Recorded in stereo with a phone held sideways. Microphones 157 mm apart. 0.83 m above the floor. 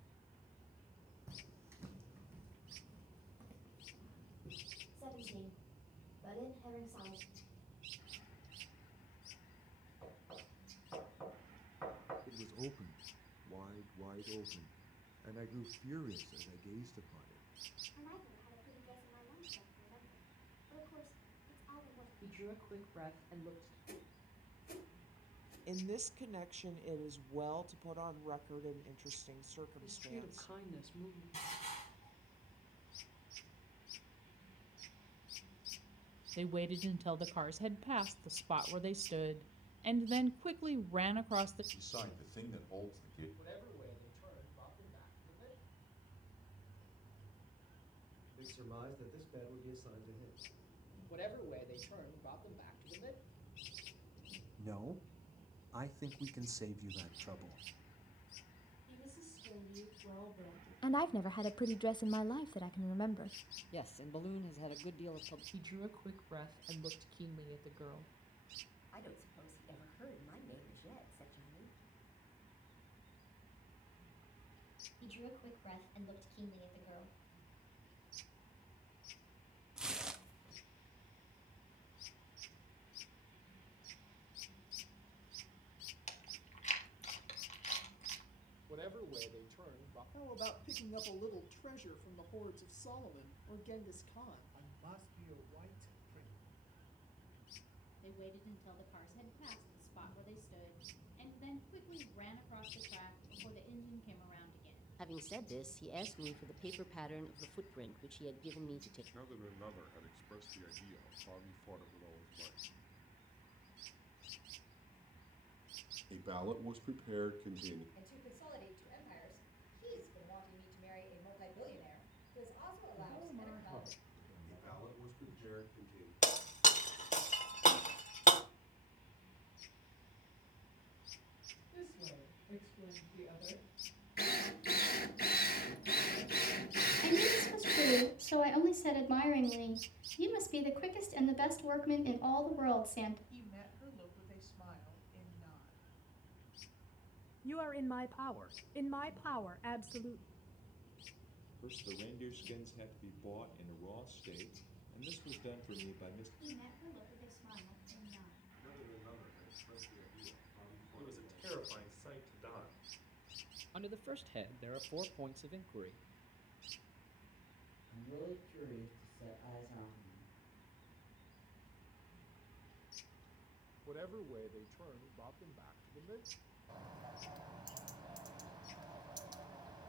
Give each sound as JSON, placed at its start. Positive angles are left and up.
{"t": 1.3, "sound": "footsteps", "side_deg": -20, "distance_m": 2.0}
{"t": 4.9, "sound": "a woman speaking", "side_deg": 0, "distance_m": 4.5}
{"t": 10.0, "sound": "knocking", "side_deg": 5, "distance_m": 5.5}
{"t": 12.3, "sound": "a man speaking", "side_deg": -20, "distance_m": 0.8}
{"t": 17.9, "sound": "a woman speaking", "side_deg": 15, "distance_m": 9.0}
{"t": 22.2, "sound": "a woman speaking", "side_deg": -15, "distance_m": 2.0}
{"t": 23.9, "sound": "a whoosh", "side_deg": 85, "distance_m": 2.5}
{"t": 25.7, "sound": "a woman speaking", "side_deg": -45, "distance_m": 0.6}
{"t": 29.8, "sound": "a woman speaking", "side_deg": 5, "distance_m": 2.0}
{"t": 31.3, "sound": "dishes clattering", "side_deg": 45, "distance_m": 5.0}
{"t": 36.4, "sound": "a woman speaking", "side_deg": -45, "distance_m": 0.5}
{"t": 41.7, "sound": "a man speaking", "side_deg": 25, "distance_m": 1.8}
{"t": 43.4, "sound": "a man speaking", "side_deg": 25, "distance_m": 7.5}
{"t": 48.4, "sound": "a man speaking", "side_deg": -30, "distance_m": 3.5}
{"t": 51.1, "sound": "a man speaking", "side_deg": 65, "distance_m": 2.5}
{"t": 54.6, "sound": "a man speaking", "side_deg": -20, "distance_m": 1.0}
{"t": 58.9, "sound": "a woman speaking", "side_deg": 40, "distance_m": 6.0}
{"t": 60.8, "sound": "a woman speaking", "side_deg": 30, "distance_m": 0.5}
{"t": 63.7, "sound": "a man speaking", "side_deg": 40, "distance_m": 0.5}
{"t": 65.5, "sound": "a woman speaking", "side_deg": -25, "distance_m": 0.9}
{"t": 68.9, "sound": "a woman speaking", "side_deg": 15, "distance_m": 1.8}
{"t": 75.0, "sound": "a woman speaking", "side_deg": 40, "distance_m": 4.0}
{"t": 79.8, "sound": "tearing paper", "side_deg": -5, "distance_m": 1.1}
{"t": 86.1, "sound": "chewing", "side_deg": 50, "distance_m": 1.6}
{"t": 88.7, "sound": "a man speaking", "side_deg": -30, "distance_m": 1.9}
{"t": 90.1, "sound": "a woman speaking", "side_deg": 50, "distance_m": 1.5}
{"t": 94.5, "sound": "a man speaking", "side_deg": -55, "distance_m": 1.8}
{"t": 98.0, "sound": "a woman speaking", "side_deg": 50, "distance_m": 1.8}
{"t": 105.0, "sound": "a woman speaking", "side_deg": 5, "distance_m": 0.6}
{"t": 109.1, "sound": "a man speaking", "side_deg": 0, "distance_m": 1.1}
{"t": 116.1, "sound": "a man speaking", "side_deg": -35, "distance_m": 1.2}
{"t": 118.0, "sound": "a woman speaking", "side_deg": 65, "distance_m": 5.0}
{"t": 123.0, "sound": "a man speaking", "side_deg": -30, "distance_m": 2.0}
{"t": 124.5, "sound": "a man speaking", "side_deg": 15, "distance_m": 8.0}
{"t": 126.2, "sound": "breaking glass", "side_deg": 50, "distance_m": 1.1}
{"t": 131.7, "sound": "a woman speaking", "side_deg": 45, "distance_m": 4.5}
{"t": 134.2, "sound": "a drill", "side_deg": 80, "distance_m": 1.2}
{"t": 137.0, "sound": "a woman speaking", "side_deg": 60, "distance_m": 2.5}
{"t": 143.3, "sound": "a woman speaking", "side_deg": 5, "distance_m": 3.5}
{"t": 147.4, "sound": "a woman speaking", "side_deg": 15, "distance_m": 0.6}
{"t": 151.6, "sound": "a man speaking", "side_deg": 50, "distance_m": 1.1}
{"t": 156.4, "sound": "a woman speaking", "side_deg": -25, "distance_m": 6.0}
{"t": 158.6, "sound": "a man speaking", "side_deg": 15, "distance_m": 8.0}
{"t": 161.0, "sound": "a man speaking", "side_deg": 0, "distance_m": 3.5}
{"t": 163.7, "sound": "a man speaking", "side_deg": -45, "distance_m": 0.5}
{"t": 167.9, "sound": "a man speaking", "side_deg": 70, "distance_m": 4.5}
{"t": 173.9, "sound": "a man speaking", "side_deg": -20, "distance_m": 0.6}
{"t": 176.7, "sound": "a bird", "side_deg": -30, "distance_m": 1.1}